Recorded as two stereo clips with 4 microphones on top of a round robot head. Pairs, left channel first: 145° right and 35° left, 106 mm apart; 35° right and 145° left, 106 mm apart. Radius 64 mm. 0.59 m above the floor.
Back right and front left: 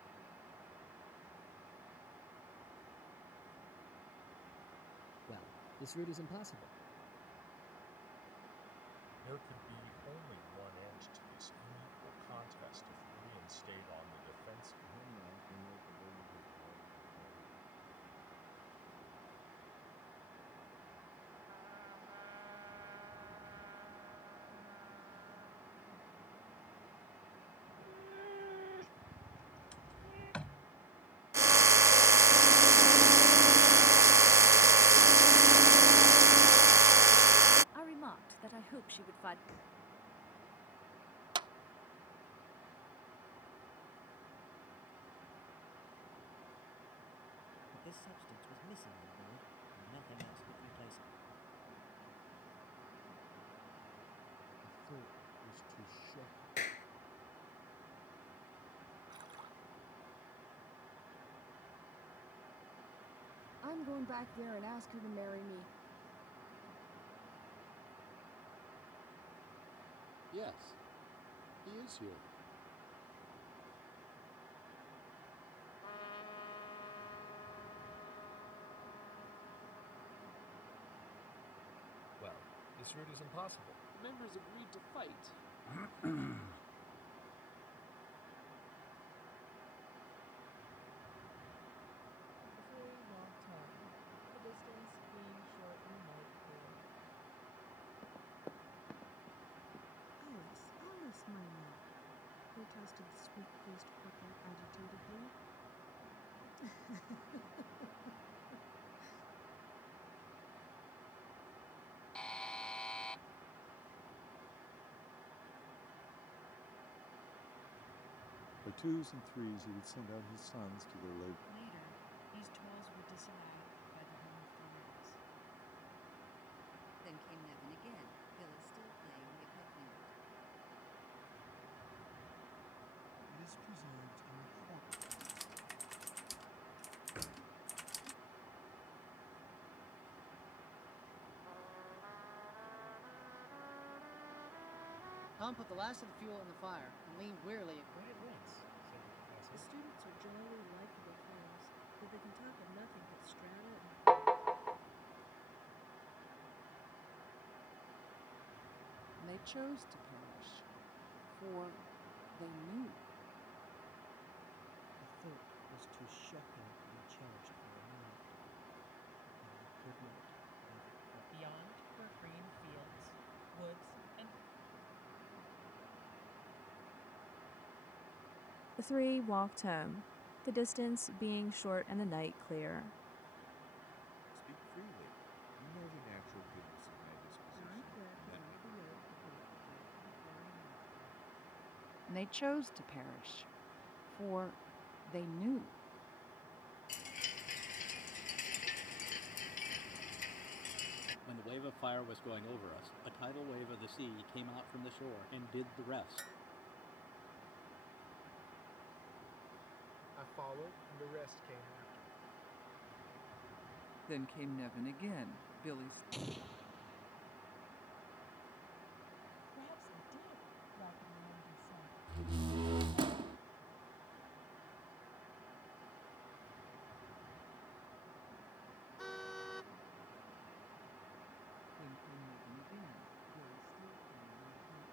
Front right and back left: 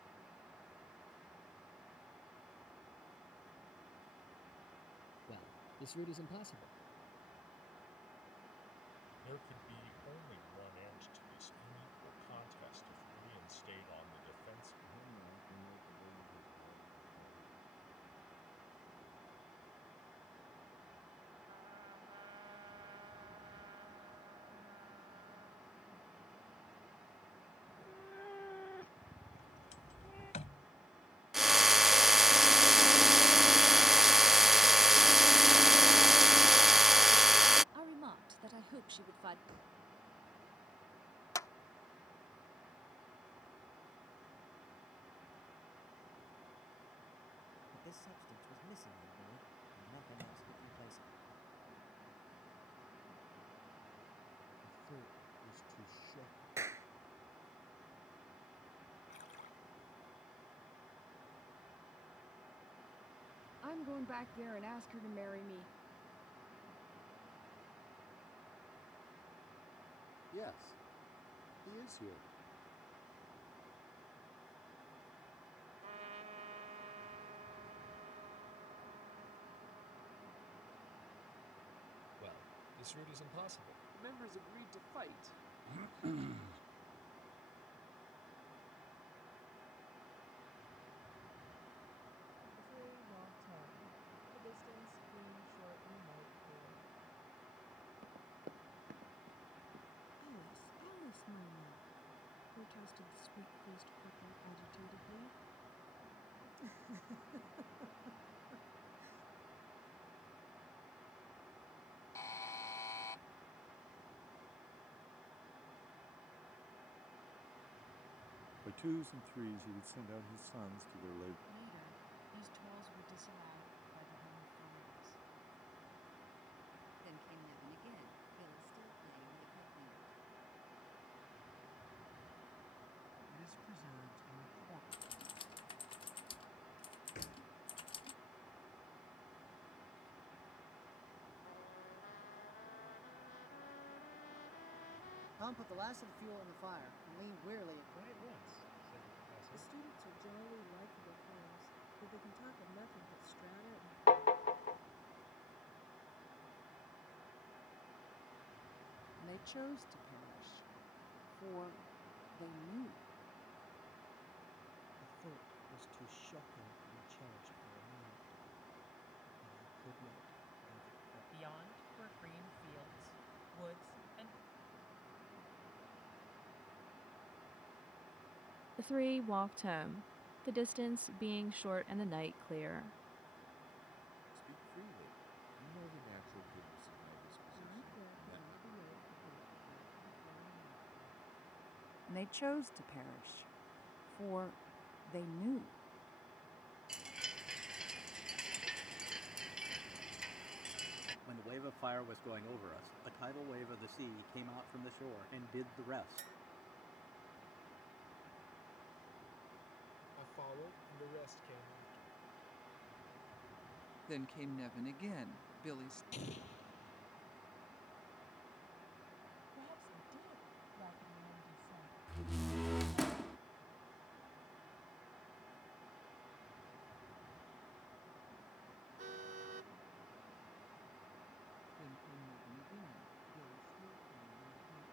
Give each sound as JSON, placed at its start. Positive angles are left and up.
{"t": 5.3, "sound": "a man speaking", "azimuth_deg": -80}
{"t": 9.2, "sound": "a man speaking", "azimuth_deg": -15}
{"t": 14.8, "sound": "a man speaking", "azimuth_deg": -45}
{"t": 21.5, "sound": "a trumpet", "azimuth_deg": 90}
{"t": 27.6, "sound": "a cat meowing", "azimuth_deg": 40}
{"t": 29.3, "sound": "a sliding door", "azimuth_deg": -65}
{"t": 31.3, "sound": "a drill", "azimuth_deg": 60}
{"t": 37.7, "sound": "a woman speaking", "azimuth_deg": 150}
{"t": 39.5, "sound": "a thud", "azimuth_deg": -170}
{"t": 41.4, "sound": "a clap", "azimuth_deg": 15}
{"t": 47.7, "sound": "a man speaking", "azimuth_deg": -100}
{"t": 50.2, "sound": "a microwave", "azimuth_deg": -145}
{"t": 54.6, "sound": "a man speaking", "azimuth_deg": -90}
{"t": 56.6, "sound": "a clap", "azimuth_deg": -150}
{"t": 59.1, "sound": "a splash", "azimuth_deg": -15}
{"t": 63.6, "sound": "a woman speaking", "azimuth_deg": 65}
{"t": 70.3, "sound": "a man speaking", "azimuth_deg": 20}
{"t": 75.8, "sound": "a trumpet", "azimuth_deg": 170}
{"t": 82.2, "sound": "a man speaking", "azimuth_deg": 140}
{"t": 83.9, "sound": "a woman speaking", "azimuth_deg": -165}
{"t": 85.7, "sound": "throat clearing", "azimuth_deg": 145}
{"t": 92.6, "sound": "a woman speaking", "azimuth_deg": 80}
{"t": 98.0, "sound": "running footsteps", "azimuth_deg": 150}
{"t": 100.2, "sound": "a woman speaking", "azimuth_deg": -80}
{"t": 106.4, "sound": "a giggle", "azimuth_deg": -150}
{"t": 112.2, "sound": "a buzzer", "azimuth_deg": -70}
{"t": 118.7, "sound": "a man speaking", "azimuth_deg": -165}
{"t": 121.5, "sound": "a woman speaking", "azimuth_deg": -165}
{"t": 127.0, "sound": "a woman speaking", "azimuth_deg": 125}
{"t": 133.3, "sound": "a man speaking", "azimuth_deg": 60}
{"t": 134.9, "sound": "typing on a keyboard", "azimuth_deg": -50}
{"t": 137.2, "sound": "a thud", "azimuth_deg": -40}
{"t": 141.4, "sound": "a trumpet", "azimuth_deg": -35}
{"t": 145.4, "sound": "a man speaking", "azimuth_deg": 115}
{"t": 147.9, "sound": "a man speaking", "azimuth_deg": 60}
{"t": 149.5, "sound": "a woman speaking", "azimuth_deg": 25}
{"t": 154.1, "sound": "tapping", "azimuth_deg": -55}
{"t": 159.2, "sound": "a woman speaking", "azimuth_deg": 5}
{"t": 165.0, "sound": "a man speaking", "azimuth_deg": 50}
{"t": 171.3, "sound": "a woman speaking", "azimuth_deg": 55}
{"t": 178.8, "sound": "a woman speaking", "azimuth_deg": -160}
{"t": 184.3, "sound": "a man speaking", "azimuth_deg": -170}
{"t": 187.6, "sound": "a woman speaking", "azimuth_deg": -80}
{"t": 192.1, "sound": "a woman speaking", "azimuth_deg": -75}
{"t": 196.9, "sound": "a chime", "azimuth_deg": -135}
{"t": 201.3, "sound": "a man speaking", "azimuth_deg": -165}
{"t": 206.2, "sound": "dishes clattering", "azimuth_deg": 120}
{"t": 210.2, "sound": "a man speaking", "azimuth_deg": -40}
{"t": 214.1, "sound": "a woman speaking", "azimuth_deg": -105}
{"t": 216.1, "sound": "an explosion", "azimuth_deg": -55}
{"t": 219.6, "sound": "a woman speaking", "azimuth_deg": -175}
{"t": 222.1, "sound": "a door slam", "azimuth_deg": 50}
{"t": 229.0, "sound": "a car horn", "azimuth_deg": 130}
{"t": 231.8, "sound": "a woman speaking", "azimuth_deg": 45}